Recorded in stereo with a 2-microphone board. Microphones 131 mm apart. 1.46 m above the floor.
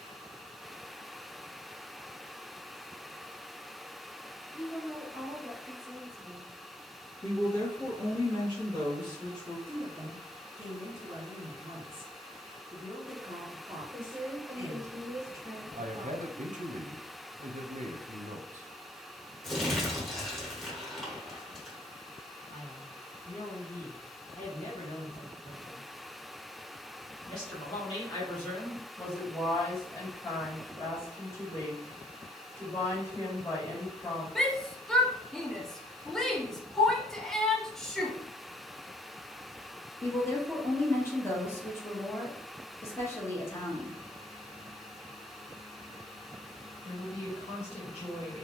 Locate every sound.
4.5 s a woman speaking: 10° right (ahead or behind), 1.6 m
7.2 s a woman speaking: 35° left (ahead or behind), 1.3 m
9.7 s a woman speaking: 20° right (ahead or behind), 1.6 m
13.9 s a woman speaking: 25° right (ahead or behind), 0.8 m
15.8 s a man speaking: 80° right, 0.6 m
19.4 s crumpling: centre (ahead or behind), 1.2 m
22.5 s a man speaking: 65° left (ahead or behind), 1.5 m
27.2 s a man speaking: 35° left (ahead or behind), 1.8 m
29.0 s a woman speaking: 20° left (ahead or behind), 1.9 m
34.4 s a shout: 5° left (ahead or behind), 0.8 m
40.0 s a woman speaking: 20° left (ahead or behind), 0.9 m
46.9 s a woman speaking: 50° left (ahead or behind), 1.6 m